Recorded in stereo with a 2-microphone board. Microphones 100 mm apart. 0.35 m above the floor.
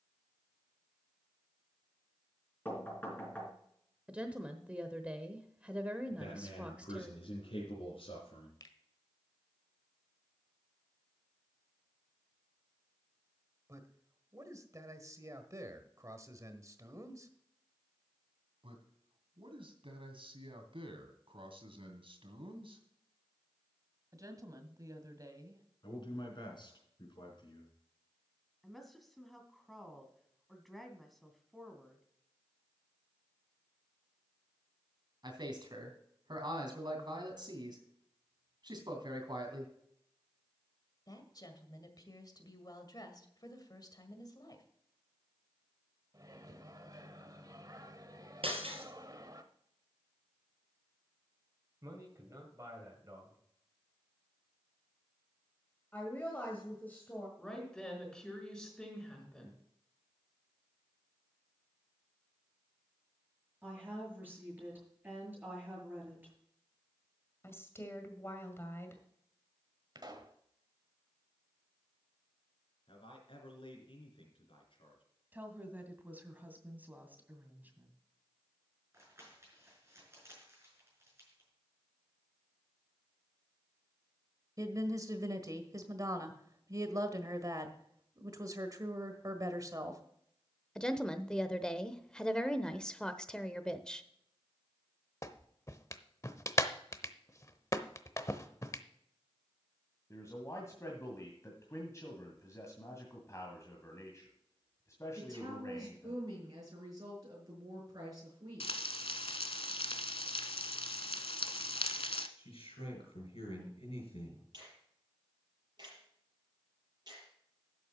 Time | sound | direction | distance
2.6 | knocking | 20° left (ahead or behind) | 3.5 m
4.1 | a woman speaking | 15° right (ahead or behind) | 0.9 m
6.1 | a man speaking | 70° left (ahead or behind) | 4 m
8.6 | a finger snap | 45° left (ahead or behind) | 1.5 m
13.7 | a man speaking | 35° right (ahead or behind) | 1.4 m
18.6 | a man speaking | 65° right (ahead or behind) | 2.5 m
24.1 | a woman speaking | 35° right (ahead or behind) | 1.7 m
25.8 | a man speaking | 50° left (ahead or behind) | 4 m
28.6 | a woman speaking | centre (ahead or behind) | 2 m
35.2 | a man speaking | 50° right (ahead or behind) | 3 m
41.1 | a woman speaking | 45° left (ahead or behind) | 1.9 m
46.1 | a microwave | 40° right (ahead or behind) | 1.1 m
48.4 | breaking glass | 75° right (ahead or behind) | 2.5 m
51.8 | a man speaking | 30° right (ahead or behind) | 2 m
55.9 | a woman speaking | 20° left (ahead or behind) | 2 m
57.4 | a woman speaking | 10° left (ahead or behind) | 5 m
63.6 | a woman speaking | 20° right (ahead or behind) | 7 m
67.4 | a woman speaking | 25° left (ahead or behind) | 2.0 m
70.0 | a pop | 45° right (ahead or behind) | 1.3 m
72.9 | a man speaking | 65° left (ahead or behind) | 4 m
75.3 | a woman speaking | 20° right (ahead or behind) | 2 m
78.9 | crumpling | 30° right (ahead or behind) | 5.5 m
84.6 | a woman speaking | 35° right (ahead or behind) | 1.5 m
90.8 | a woman speaking | 10° left (ahead or behind) | 0.8 m
95.2 | a clap | 35° left (ahead or behind) | 0.8 m
100.1 | a man speaking | 30° left (ahead or behind) | 2 m
105.2 | a woman speaking | 40° right (ahead or behind) | 5.5 m
108.6 | frying | 80° left | 0.9 m
112.4 | a man speaking | 75° left (ahead or behind) | 6.5 m
114.5 | a finger snap | 45° right (ahead or behind) | 6 m